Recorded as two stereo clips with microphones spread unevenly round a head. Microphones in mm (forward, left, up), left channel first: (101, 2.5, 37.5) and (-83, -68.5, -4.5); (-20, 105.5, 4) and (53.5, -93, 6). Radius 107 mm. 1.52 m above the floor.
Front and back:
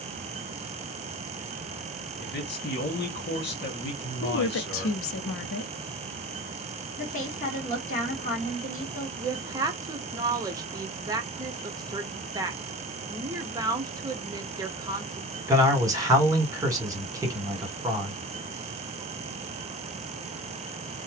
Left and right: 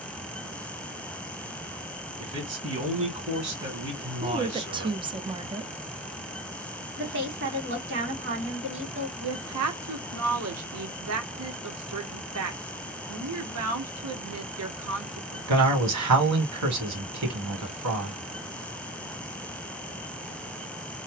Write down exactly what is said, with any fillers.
If it's the only course that we can lie, sir. What is it too, said Margaret. The face that had looked down upon him beneath the... We're have to acknowledge the exactness of certain facts. We are bound to admit their consequences. Gunnar was howling curses and kicking like a frog.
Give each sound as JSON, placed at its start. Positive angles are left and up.
{"t": 2.2, "sound": "a man speaking", "azimuth_deg": -10, "distance_m": 1.2}
{"t": 4.2, "sound": "a woman speaking", "azimuth_deg": 0, "distance_m": 0.6}
{"t": 7.0, "sound": "a woman speaking", "azimuth_deg": -30, "distance_m": 1.7}
{"t": 9.2, "sound": "a woman speaking", "azimuth_deg": -90, "distance_m": 0.9}
{"t": 15.5, "sound": "a man speaking", "azimuth_deg": -85, "distance_m": 1.7}